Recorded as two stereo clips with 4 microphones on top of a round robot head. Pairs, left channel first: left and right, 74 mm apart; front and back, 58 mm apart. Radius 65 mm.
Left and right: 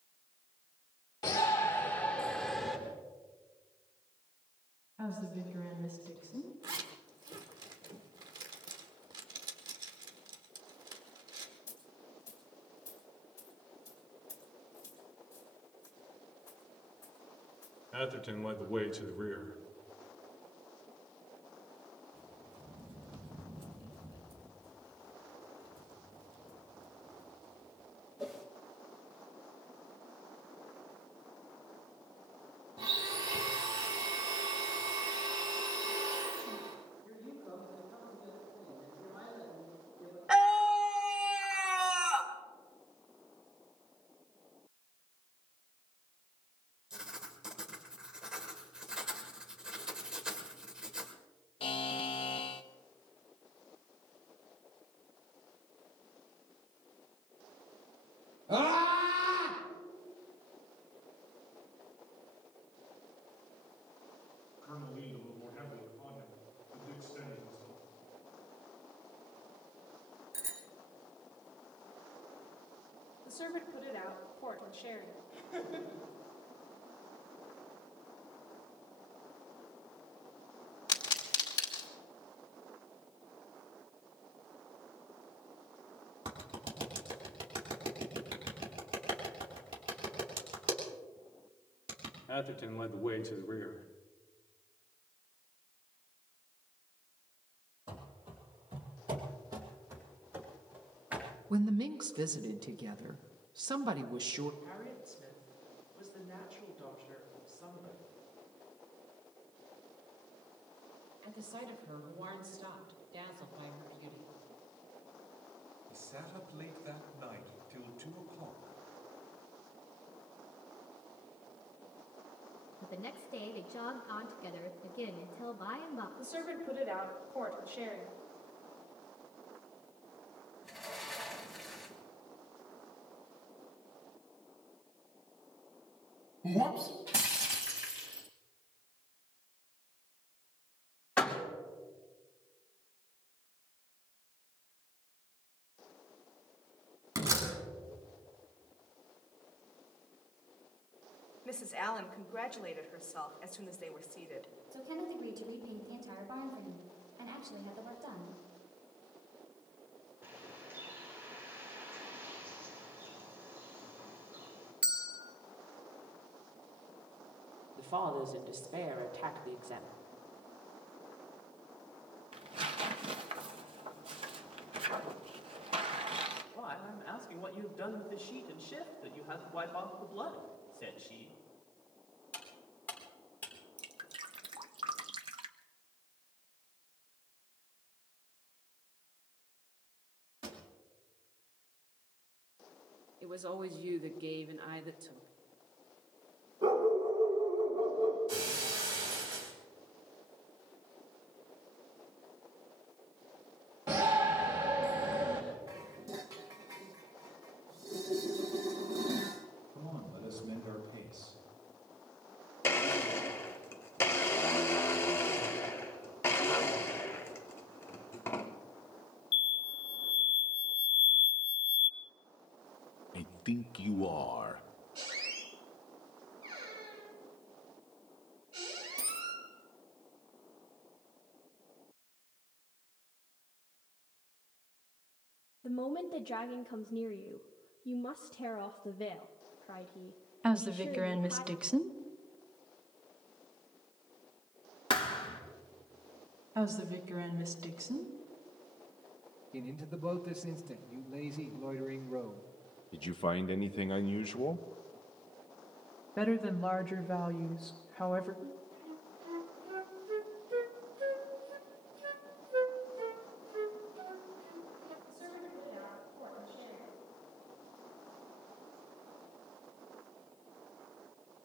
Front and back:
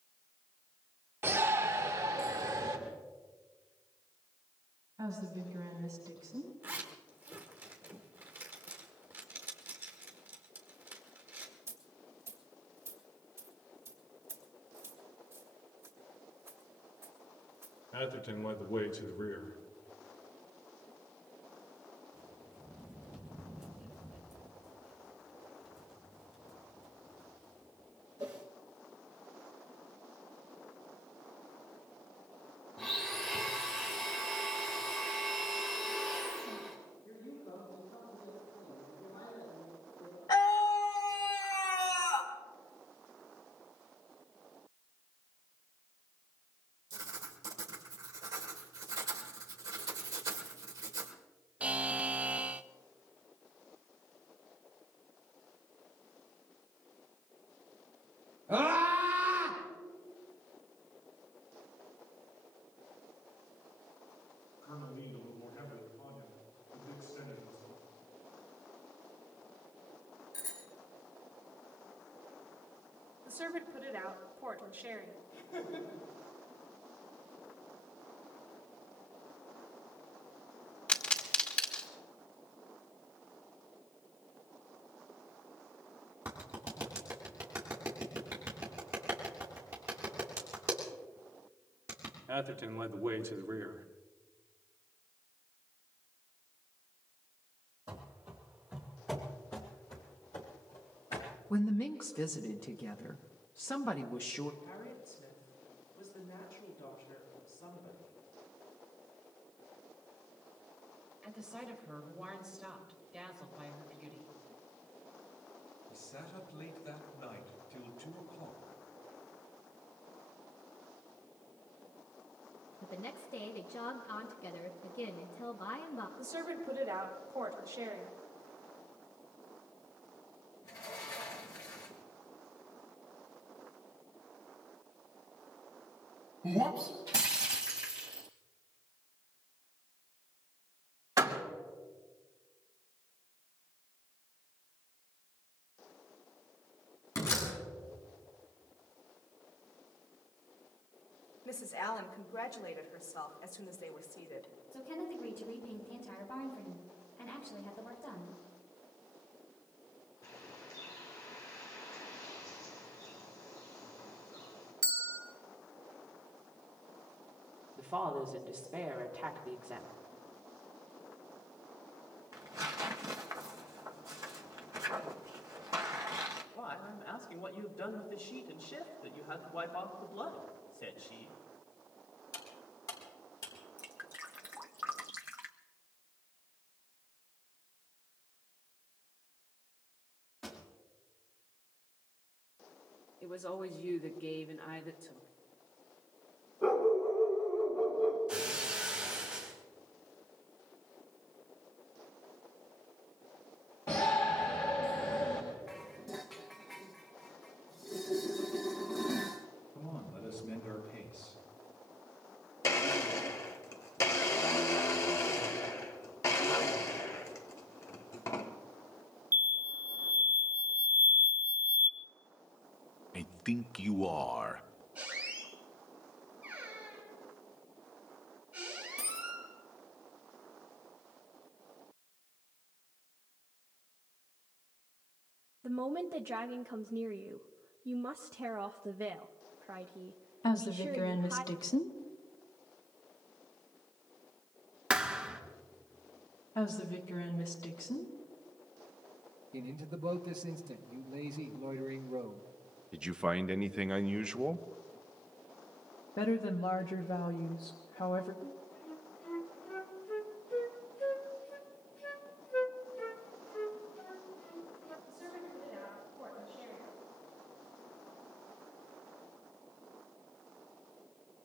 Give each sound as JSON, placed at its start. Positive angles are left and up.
{"t": 1.2, "sound": "a shout", "azimuth_deg": 130, "distance_m": 2.0}
{"t": 5.0, "sound": "a woman speaking", "azimuth_deg": -155, "distance_m": 5.5}
{"t": 6.6, "sound": "a zipper", "azimuth_deg": -120, "distance_m": 1.6}
{"t": 11.7, "sound": "a dropped coin", "azimuth_deg": 145, "distance_m": 3.0}
{"t": 17.9, "sound": "a man speaking", "azimuth_deg": -5, "distance_m": 2.5}
{"t": 22.1, "sound": "footsteps", "azimuth_deg": -120, "distance_m": 2.0}
{"t": 28.2, "sound": "a whoosh", "azimuth_deg": -175, "distance_m": 1.6}
{"t": 32.8, "sound": "a blender", "azimuth_deg": -80, "distance_m": 4.0}
{"t": 37.0, "sound": "a man speaking", "azimuth_deg": -20, "distance_m": 9.5}
{"t": 40.3, "sound": "a scream", "azimuth_deg": -10, "distance_m": 2.5}
{"t": 46.9, "sound": "writing", "azimuth_deg": -170, "distance_m": 1.9}
{"t": 51.6, "sound": "a buzzer", "azimuth_deg": 115, "distance_m": 0.6}
{"t": 58.5, "sound": "a scream", "azimuth_deg": -115, "distance_m": 5.5}
{"t": 64.6, "sound": "a man speaking", "azimuth_deg": 5, "distance_m": 8.0}
{"t": 70.3, "sound": "a bicycle bell", "azimuth_deg": -40, "distance_m": 2.5}
{"t": 73.2, "sound": "a woman speaking", "azimuth_deg": 125, "distance_m": 2.0}
{"t": 75.3, "sound": "laughter", "azimuth_deg": -10, "distance_m": 4.5}
{"t": 80.9, "sound": "a pop", "azimuth_deg": 65, "distance_m": 2.5}
{"t": 86.2, "sound": "a clap", "azimuth_deg": -120, "distance_m": 3.0}
{"t": 92.3, "sound": "a man speaking", "azimuth_deg": 140, "distance_m": 1.5}
{"t": 97.9, "sound": "running footsteps", "azimuth_deg": -135, "distance_m": 3.0}
{"t": 101.5, "sound": "a woman speaking", "azimuth_deg": -65, "distance_m": 1.0}
{"t": 104.6, "sound": "a woman speaking", "azimuth_deg": -15, "distance_m": 9.5}
{"t": 111.2, "sound": "a woman speaking", "azimuth_deg": -95, "distance_m": 3.5}
{"t": 115.9, "sound": "a man speaking", "azimuth_deg": -40, "distance_m": 4.0}
{"t": 122.8, "sound": "a woman speaking", "azimuth_deg": 40, "distance_m": 1.2}
{"t": 126.2, "sound": "a woman speaking", "azimuth_deg": -160, "distance_m": 3.5}
{"t": 130.6, "sound": "a sliding door", "azimuth_deg": 0, "distance_m": 2.0}
{"t": 136.4, "sound": "breaking glass", "azimuth_deg": -150, "distance_m": 1.6}
{"t": 141.2, "sound": "a door slam", "azimuth_deg": 165, "distance_m": 2.5}
{"t": 147.2, "sound": "a door slam", "azimuth_deg": -45, "distance_m": 8.0}
{"t": 151.4, "sound": "a woman speaking", "azimuth_deg": 10, "distance_m": 2.5}
{"t": 154.7, "sound": "a woman speaking", "azimuth_deg": -55, "distance_m": 6.0}
{"t": 160.2, "sound": "a bird", "azimuth_deg": -30, "distance_m": 6.5}
{"t": 164.8, "sound": "a bell", "azimuth_deg": -165, "distance_m": 2.5}
{"t": 167.8, "sound": "a woman speaking", "azimuth_deg": -115, "distance_m": 1.7}
{"t": 172.3, "sound": "tearing paper", "azimuth_deg": -120, "distance_m": 0.7}
{"t": 176.5, "sound": "a man speaking", "azimuth_deg": 20, "distance_m": 2.5}
{"t": 182.3, "sound": "cutlery clinking", "azimuth_deg": 20, "distance_m": 3.5}
{"t": 183.8, "sound": "dripping", "azimuth_deg": -110, "distance_m": 0.5}
{"t": 190.4, "sound": "a pop", "azimuth_deg": -85, "distance_m": 2.0}
{"t": 193.2, "sound": "a woman speaking", "azimuth_deg": -70, "distance_m": 1.1}
{"t": 196.6, "sound": "a dog barking", "azimuth_deg": -75, "distance_m": 3.5}
{"t": 198.3, "sound": "breaking glass", "azimuth_deg": -105, "distance_m": 4.0}
{"t": 203.9, "sound": "a shout", "azimuth_deg": -55, "distance_m": 1.4}
{"t": 205.7, "sound": "dishes clattering", "azimuth_deg": -85, "distance_m": 0.8}
{"t": 209.8, "sound": "a man speaking", "azimuth_deg": -65, "distance_m": 5.5}
{"t": 212.6, "sound": "a blender", "azimuth_deg": 35, "distance_m": 1.5}
{"t": 219.3, "sound": "an explosion", "azimuth_deg": 125, "distance_m": 0.5}
{"t": 223.1, "sound": "a man speaking", "azimuth_deg": 85, "distance_m": 0.6}
{"t": 224.9, "sound": "a squeak", "azimuth_deg": -110, "distance_m": 5.0}
{"t": 229.0, "sound": "a dropped coin", "azimuth_deg": -95, "distance_m": 3.5}
{"t": 235.6, "sound": "a woman speaking", "azimuth_deg": 135, "distance_m": 0.6}
{"t": 240.4, "sound": "a woman speaking", "azimuth_deg": -15, "distance_m": 0.9}
{"t": 244.9, "sound": "a thud", "azimuth_deg": 115, "distance_m": 1.2}
{"t": 246.6, "sound": "a woman speaking", "azimuth_deg": -45, "distance_m": 1.8}
{"t": 249.5, "sound": "a man speaking", "azimuth_deg": -170, "distance_m": 1.2}
{"t": 252.9, "sound": "a man speaking", "azimuth_deg": 110, "distance_m": 0.6}
{"t": 256.2, "sound": "a woman speaking", "azimuth_deg": 10, "distance_m": 0.8}
{"t": 258.4, "sound": "a flute", "azimuth_deg": -70, "distance_m": 0.9}
{"t": 265.1, "sound": "a woman speaking", "azimuth_deg": -90, "distance_m": 6.5}